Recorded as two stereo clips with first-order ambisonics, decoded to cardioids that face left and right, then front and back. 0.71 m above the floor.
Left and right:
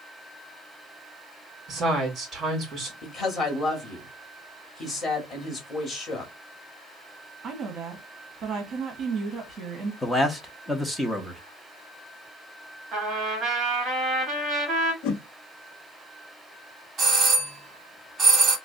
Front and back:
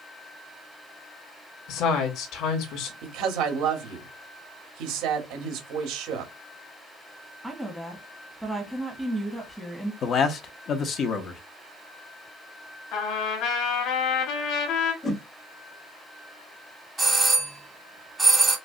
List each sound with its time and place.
1.7 s a woman speaking: 30° right, 1.9 m
3.0 s a woman speaking: 160° left, 1.8 m
7.4 s a woman speaking: 90° right, 1.1 m
10.0 s a man speaking: 10° left, 0.6 m
12.9 s a trumpet: 20° right, 2 m
15.0 s a whoosh: 70° left, 0.9 m
17.0 s a doorbell: 115° right, 1.1 m